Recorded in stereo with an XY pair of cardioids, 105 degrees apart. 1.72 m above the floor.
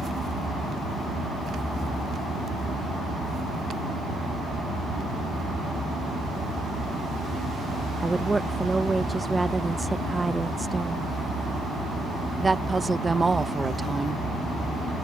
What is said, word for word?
I would work for low wages rather than sit idle at stone. That puzzled them all for a time.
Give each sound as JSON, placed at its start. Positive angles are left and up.
{"t": 8.0, "sound": "a woman speaking", "azimuth_deg": -15}
{"t": 12.4, "sound": "a woman speaking", "azimuth_deg": -20}